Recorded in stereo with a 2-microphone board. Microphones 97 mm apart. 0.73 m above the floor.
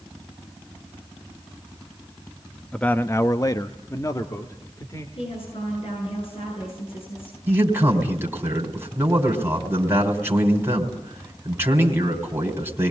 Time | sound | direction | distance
2.7 | a man speaking | 10° left (ahead or behind) | 0.8 m
5.2 | a woman speaking | 65° left (ahead or behind) | 9.5 m
7.5 | a man speaking | 20° right (ahead or behind) | 3 m